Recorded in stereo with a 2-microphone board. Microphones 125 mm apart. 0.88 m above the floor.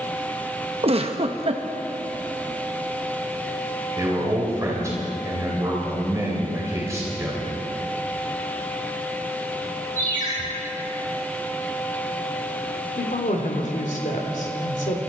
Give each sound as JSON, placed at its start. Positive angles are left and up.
{"t": 0.8, "sound": "a giggle", "side_deg": -50, "distance_m": 0.9}
{"t": 4.0, "sound": "a man speaking", "side_deg": -25, "distance_m": 3.5}
{"t": 10.0, "sound": "a ringtone", "side_deg": 90, "distance_m": 7.0}
{"t": 13.0, "sound": "a woman speaking", "side_deg": 75, "distance_m": 2.5}